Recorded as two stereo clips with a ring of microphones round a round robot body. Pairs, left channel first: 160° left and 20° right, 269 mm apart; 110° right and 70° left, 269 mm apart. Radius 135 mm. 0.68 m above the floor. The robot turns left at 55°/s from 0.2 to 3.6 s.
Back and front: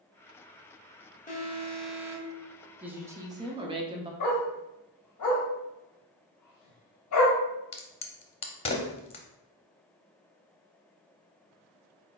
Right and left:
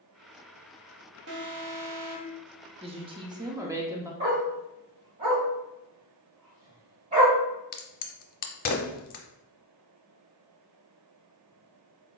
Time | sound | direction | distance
1.3 | an alarm | 100° left | 1.0 m
2.8 | a woman speaking | 55° left | 0.6 m
4.2 | a dog barking | 130° left | 1.7 m
7.7 | a crack | 150° right | 0.5 m